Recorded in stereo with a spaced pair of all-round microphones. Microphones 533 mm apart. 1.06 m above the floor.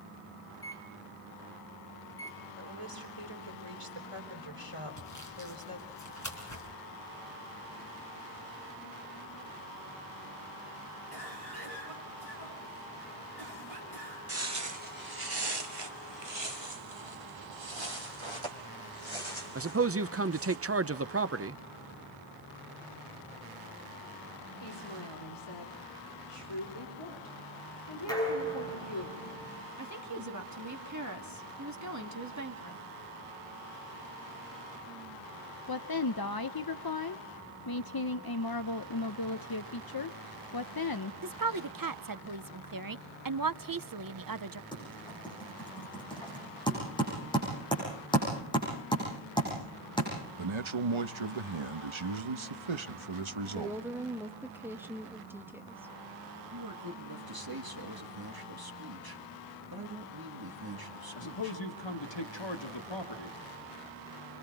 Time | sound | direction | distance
0.5 | a microwave | 5° left (ahead or behind) | 1.7 m
2.6 | a woman speaking | 65° right (ahead or behind) | 3.5 m
5.0 | sawing | 30° left (ahead or behind) | 3.5 m
11.1 | a cough | 45° left (ahead or behind) | 9 m
14.3 | footsteps | 25° right (ahead or behind) | 1.1 m
19.6 | a man speaking | 25° right (ahead or behind) | 0.6 m
24.6 | a woman speaking | 45° left (ahead or behind) | 4 m
28.1 | dishes clattering | 5° left (ahead or behind) | 8.5 m
29.8 | a woman speaking | 30° right (ahead or behind) | 2 m
35.7 | a woman speaking | 40° left (ahead or behind) | 0.7 m
41.2 | a woman speaking | 40° right (ahead or behind) | 0.7 m
44.7 | typing on a keyboard | 10° left (ahead or behind) | 8.5 m
50.4 | a man speaking | 60° right (ahead or behind) | 0.9 m
53.5 | a woman speaking | 5° right (ahead or behind) | 1.0 m
56.5 | a man speaking | 40° right (ahead or behind) | 2 m
61.1 | a man speaking | 50° left (ahead or behind) | 1.5 m